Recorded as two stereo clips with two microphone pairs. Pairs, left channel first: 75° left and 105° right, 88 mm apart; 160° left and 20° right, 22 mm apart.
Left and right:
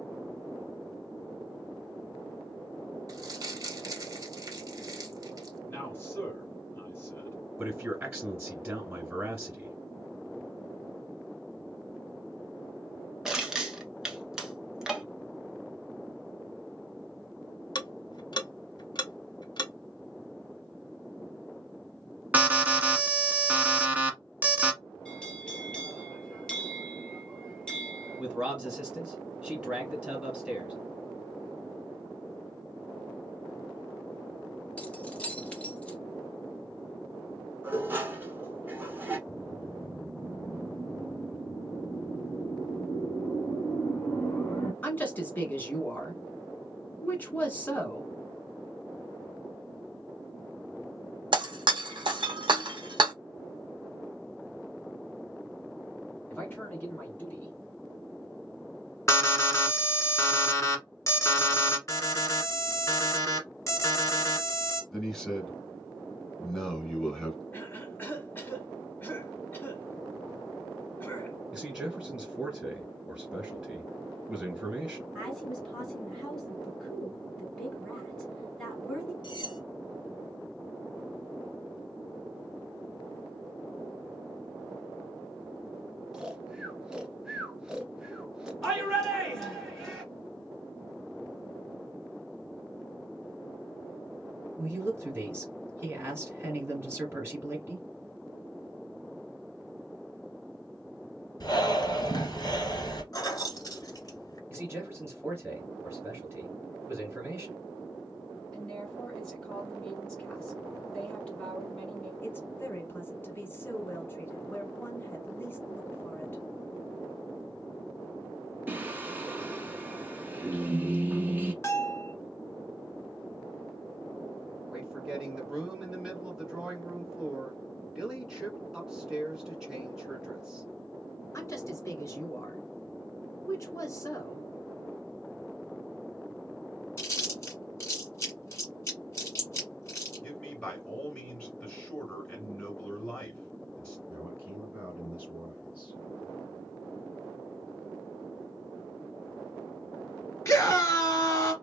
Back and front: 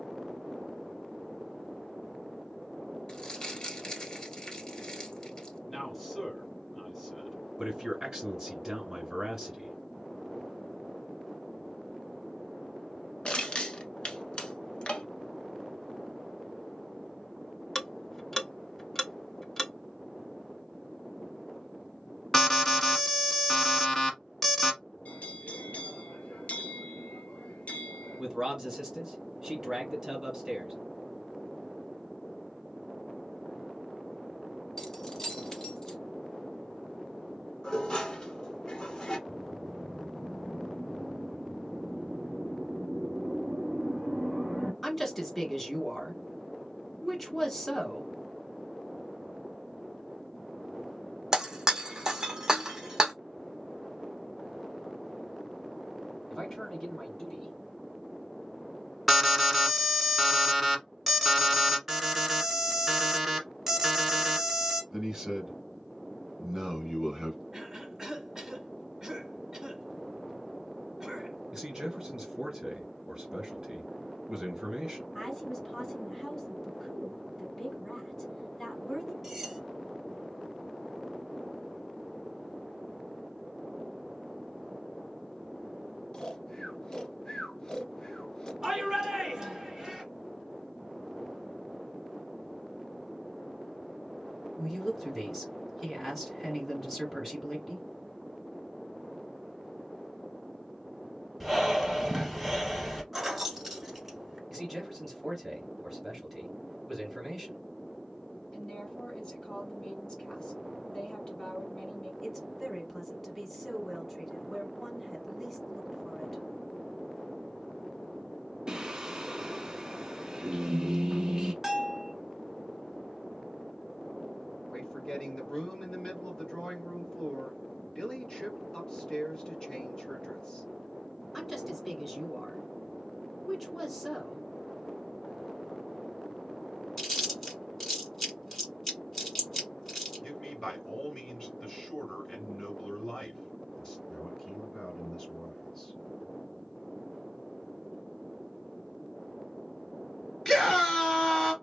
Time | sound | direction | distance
3.1 | crumpling | 145° right | 1.1 m
5.7 | a man speaking | 85° left | 1.8 m
7.6 | a man speaking | 55° right | 1.6 m
13.2 | crushing | 175° left | 0.7 m
17.8 | ticking | 90° left | 0.6 m
22.3 | an alarm | 150° right | 1.0 m
25.1 | a bell | 155° left | 0.6 m
28.2 | a man speaking | 45° right | 1.8 m
34.8 | keys jangling | 135° left | 0.8 m
37.6 | dishes clattering | 160° right | 1.0 m
39.3 | a whoosh | 35° left | 1.6 m
44.8 | a woman speaking | 85° left | 1.1 m
51.3 | breaking glass | 80° right | 0.7 m
56.3 | a man speaking | 125° left | 1.9 m
59.1 | an alarm | 65° left | 1.0 m
61.9 | an alarm | 45° left | 1.2 m
64.9 | a man speaking | 10° right | 1.1 m
67.5 | a cough | 40° left | 1.1 m
71.5 | a man speaking | 35° right | 1.9 m
75.2 | a woman speaking | 150° left | 1.7 m
79.2 | cutlery clinking | 60° left | 1.3 m
86.1 | snoring | straight behind | 0.7 m
88.6 | a shout | 20° right | 1.8 m
94.6 | a woman speaking | 110° right | 1.8 m
101.4 | breathing | 70° left | 1.4 m
103.1 | keys jangling | 55° left | 1.0 m
104.5 | a man speaking | 110° right | 1.8 m
108.5 | a woman speaking | 140° left | 1.8 m
112.2 | a woman speaking | 85° left | 1.1 m
118.7 | singing | 55° right | 0.6 m
121.6 | a bell | 50° left | 1.0 m
124.7 | a man speaking | 175° left | 1.3 m
131.3 | a woman speaking | 75° left | 1.5 m
137.0 | chewing | 95° left | 1.8 m
140.2 | a man speaking | 140° left | 1.9 m
144.1 | a man speaking | 155° right | 1.5 m
150.4 | a scream | 100° left | 1.6 m